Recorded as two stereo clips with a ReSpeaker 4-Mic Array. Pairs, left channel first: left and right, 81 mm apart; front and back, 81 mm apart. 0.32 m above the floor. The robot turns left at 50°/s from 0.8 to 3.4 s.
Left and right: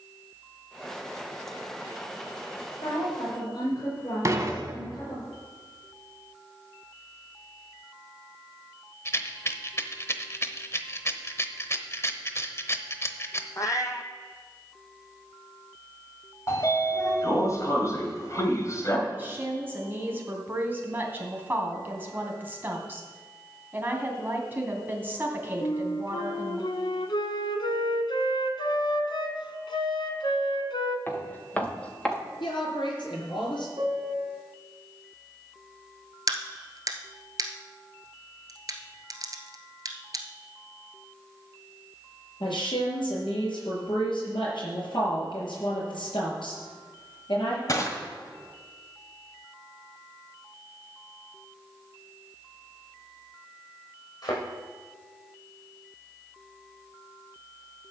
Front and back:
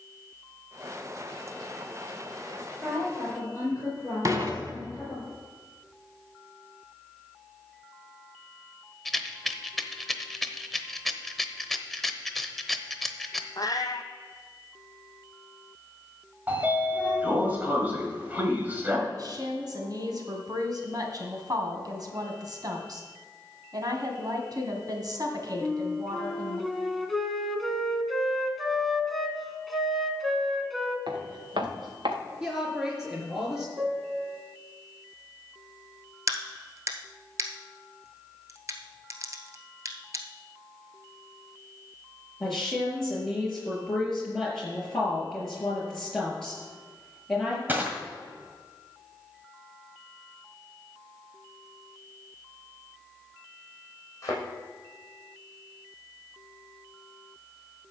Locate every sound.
2.8 s a woman speaking: 90° left, 6 m; by 5.2 s 60° left, 6 m
4.2 s dishes clattering: 140° right, 1.6 m
9.1 s a rattle: 85° left, 0.8 m
13.6 s a cat meowing: 40° left, 1.1 m
16.5 s a sliding door: 120° left, 2.0 m
19.1 s a woman speaking: 155° right, 2.5 m
25.6 s a flute: 90° left, 0.9 m
31.1 s footsteps: 155° left, 2.5 m; by 32.2 s 170° left, 3 m
32.4 s a woman speaking: 95° left, 4.5 m
33.8 s a piano: 115° right, 4 m
36.3 s a crack: 130° right, 1.2 m
42.4 s a woman speaking: 85° left, 6 m
47.7 s crushing: 120° left, 1.8 m
54.2 s a thud: 55° left, 5 m